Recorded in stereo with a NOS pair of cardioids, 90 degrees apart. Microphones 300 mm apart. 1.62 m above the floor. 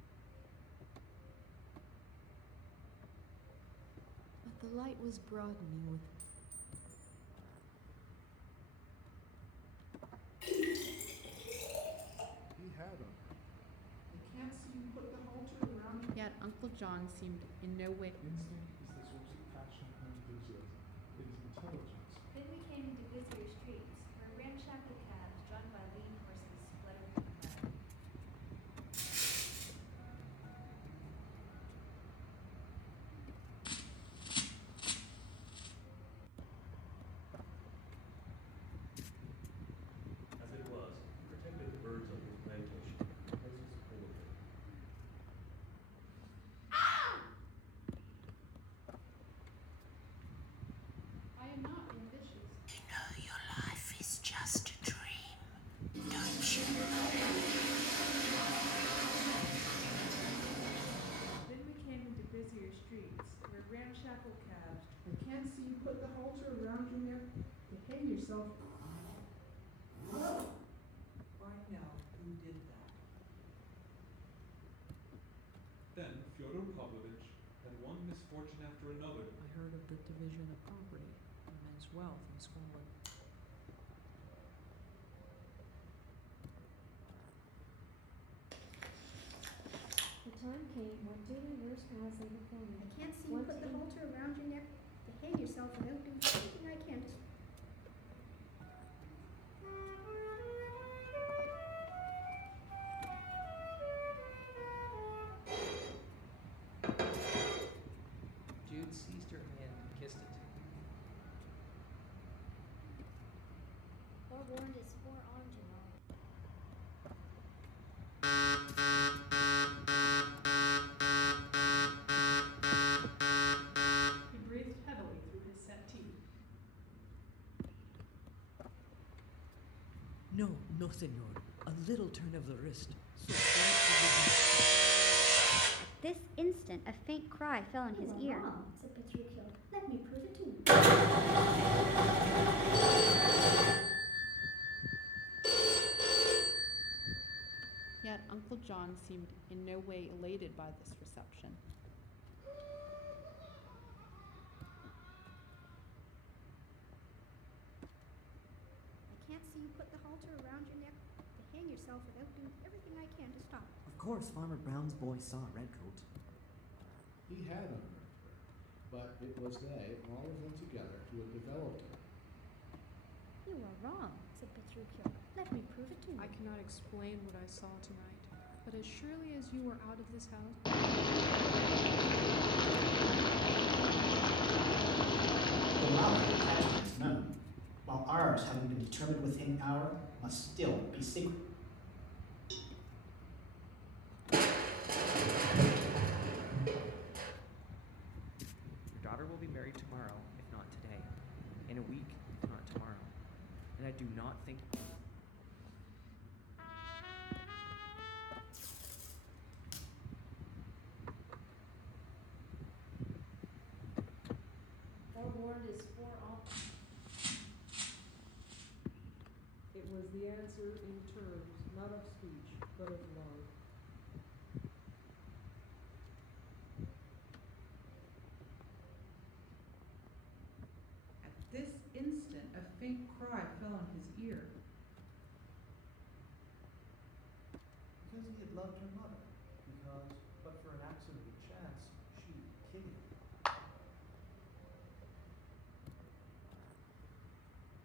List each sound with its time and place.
4.5 s a woman speaking: 60° right, 0.6 m
6.2 s a clink: 30° right, 4.5 m
10.4 s a splash: 70° left, 2.5 m
12.6 s a man speaking: 10° right, 0.8 m
14.1 s a woman speaking: 25° right, 4.5 m
16.1 s a woman speaking: 35° right, 0.7 m
18.2 s a man speaking: 20° right, 1.5 m
22.3 s a woman speaking: 55° right, 2.5 m
28.9 s an explosion: 55° right, 4 m
33.6 s a bird: 15° left, 0.8 m
40.4 s a man speaking: 60° right, 4 m
46.7 s a scream: 55° left, 1.2 m
51.4 s a woman speaking: 25° right, 2.5 m
52.7 s whispering: straight ahead, 0.9 m
55.9 s a toilet flushing: 30° right, 3 m
61.5 s a woman speaking: 40° left, 2.5 m
65.0 s a woman speaking: 40° right, 1.9 m
68.6 s a zipper: 50° right, 2.5 m
71.4 s a woman speaking: 30° right, 4 m
76.0 s a man speaking: 30° right, 1.7 m
79.4 s a woman speaking: 65° right, 0.8 m
83.0 s a finger snap: 20° left, 1.5 m
88.5 s chewing: 40° right, 1.0 m
90.2 s a woman speaking: 20° right, 0.9 m
92.8 s a woman speaking: 35° left, 1.6 m
96.2 s tape being pulled: 60° right, 0.8 m
99.6 s a flute: 25° right, 3.5 m
105.5 s dishes clattering: 30° right, 2.5 m
108.7 s a man speaking: 5° left, 1.5 m
114.3 s a woman speaking: 25° left, 1.0 m
118.2 s an alarm: 40° left, 1.2 m
124.3 s a woman speaking: 40° right, 3.5 m
130.3 s a woman speaking: 55° left, 0.6 m
133.3 s hammering: 40° right, 4 m
135.8 s a woman speaking: 5° left, 0.5 m
137.9 s a woman speaking: 45° right, 2.5 m
140.7 s a drill: 25° right, 4 m
142.7 s a phone ringing: 15° left, 3 m
148.0 s a woman speaking: 25° left, 0.5 m
152.4 s laughter: 40° right, 3.5 m
159.1 s a woman speaking: 65° right, 0.8 m
163.9 s a man speaking: 10° left, 0.8 m
167.3 s a man speaking: 20° left, 1.5 m
173.5 s a woman speaking: 40° right, 0.6 m
176.2 s a woman speaking: 35° left, 0.7 m
180.7 s boiling: 15° left, 0.9 m
185.8 s a man speaking: 25° right, 4.5 m
192.5 s a cowbell: 55° right, 1.8 m
194.3 s crushing: 30° right, 0.9 m
198.9 s a man speaking: 35° left, 0.7 m
204.7 s a snare drum: 5° left, 0.6 m
206.6 s a trumpet: 50° left, 0.8 m
208.5 s tape being pulled: 45° left, 1.3 m
215.1 s a woman speaking: 25° right, 3 m
216.5 s a bird: 15° right, 2.5 m
219.7 s a woman speaking: 20° left, 1.1 m
231.2 s a woman speaking: 30° right, 2 m
238.0 s a man speaking: 15° right, 3 m
243.4 s a clap: 5° left, 0.7 m